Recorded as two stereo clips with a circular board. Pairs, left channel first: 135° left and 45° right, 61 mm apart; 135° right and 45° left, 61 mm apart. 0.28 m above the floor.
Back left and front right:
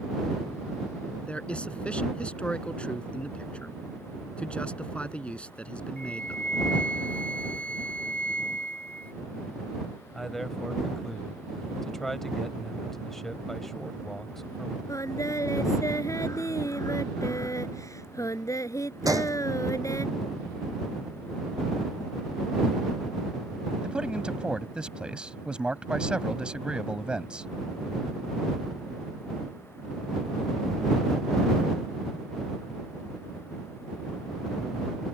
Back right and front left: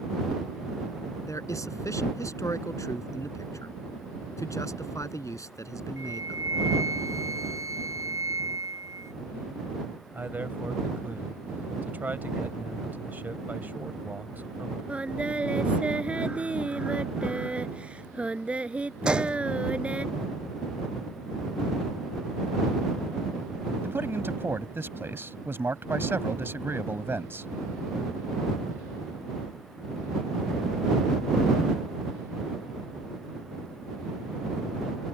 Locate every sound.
1.3 s a man speaking: 155° right
6.0 s a flute: 70° left
10.1 s a man speaking: 55° left
14.9 s singing: 115° left
19.1 s a gunshot: 30° right
23.8 s a man speaking: 20° left